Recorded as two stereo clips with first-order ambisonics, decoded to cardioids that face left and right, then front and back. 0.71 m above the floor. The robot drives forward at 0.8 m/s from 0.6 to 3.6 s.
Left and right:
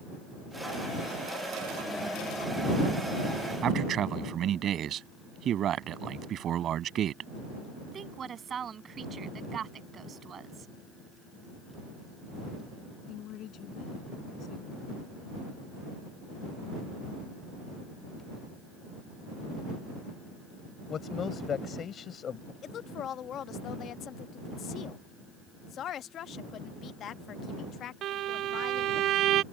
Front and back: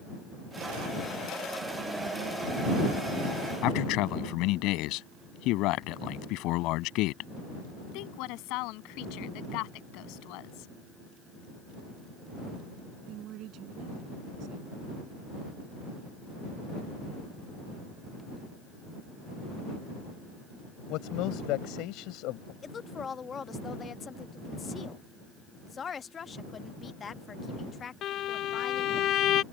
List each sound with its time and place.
3.6 s a man speaking: 35° right
7.9 s a woman speaking: 25° right
13.1 s a woman speaking: 135° left
20.9 s a man speaking: 30° left
22.6 s a woman speaking: 60° left
28.0 s a violin: 45° right